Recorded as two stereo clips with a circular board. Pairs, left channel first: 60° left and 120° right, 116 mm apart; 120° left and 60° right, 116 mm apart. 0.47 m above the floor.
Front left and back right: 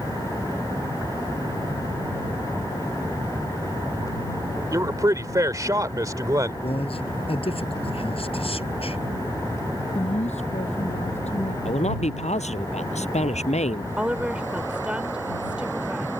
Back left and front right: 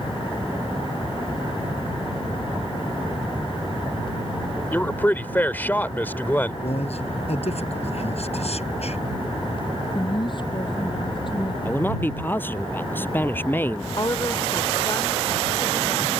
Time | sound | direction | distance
4.7 | a man speaking | 170° right | ?
6.6 | a man speaking | 95° left | ?
9.9 | a woman speaking | 75° left | ?
11.7 | a man speaking | 50° left | ?
14.0 | a woman speaking | 165° left | ?